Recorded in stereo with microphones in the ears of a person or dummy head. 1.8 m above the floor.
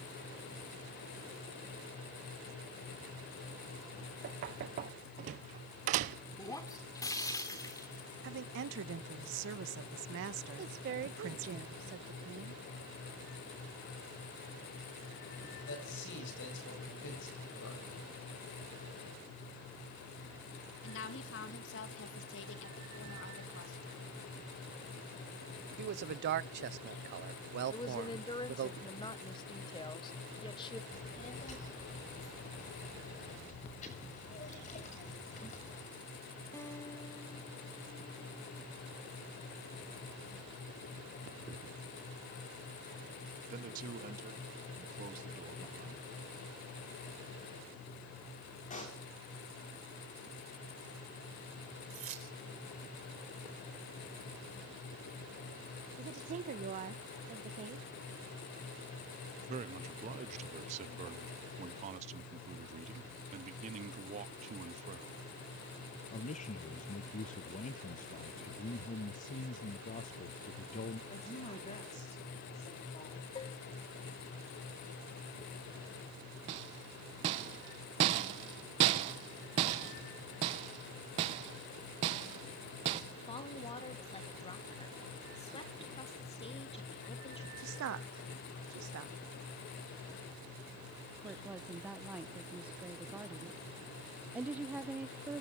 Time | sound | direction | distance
4.2 | knocking | 40° right (ahead or behind) | 0.8 m
6.4 | breaking glass | 15° left (ahead or behind) | 2.5 m
8.2 | a woman speaking | 65° right (ahead or behind) | 2 m
10.6 | a woman speaking | 45° right (ahead or behind) | 1.0 m
15.7 | a man speaking | 70° left (ahead or behind) | 9 m
20.8 | a woman speaking | 65° left (ahead or behind) | 3 m
25.8 | a man speaking | 55° right (ahead or behind) | 1.3 m
27.7 | a woman speaking | 25° left (ahead or behind) | 1.0 m
30.9 | a child speaking | 40° left (ahead or behind) | 5.5 m
36.5 | a guitar | 15° left (ahead or behind) | 2 m
43.5 | a man speaking | 50° right (ahead or behind) | 2.5 m
48.7 | a pop | 40° left (ahead or behind) | 5.5 m
51.9 | keys jangling | 40° right (ahead or behind) | 4.5 m
56.0 | a woman speaking | 40° right (ahead or behind) | 1.5 m
59.5 | a man speaking | 40° right (ahead or behind) | 1.2 m
66.1 | a man speaking | 40° left (ahead or behind) | 0.6 m
71.1 | a woman speaking | 35° left (ahead or behind) | 5 m
73.3 | dishes clattering | 25° left (ahead or behind) | 1.0 m
76.5 | a rattle | 25° right (ahead or behind) | 0.8 m
83.1 | a woman speaking | 30° left (ahead or behind) | 3 m
87.6 | a woman speaking | 75° right (ahead or behind) | 1.1 m
91.2 | a woman speaking | 10° right (ahead or behind) | 1.1 m